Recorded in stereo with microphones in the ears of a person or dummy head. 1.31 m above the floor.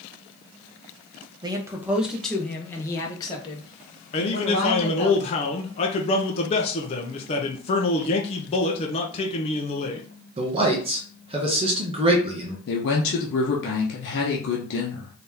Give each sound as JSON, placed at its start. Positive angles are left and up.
{"t": 1.4, "sound": "a man speaking", "side_deg": -25, "distance_m": 0.9}
{"t": 4.1, "sound": "a man speaking", "side_deg": 30, "distance_m": 0.8}
{"t": 10.4, "sound": "a man speaking", "side_deg": -35, "distance_m": 1.7}
{"t": 12.7, "sound": "a woman speaking", "side_deg": 60, "distance_m": 1.0}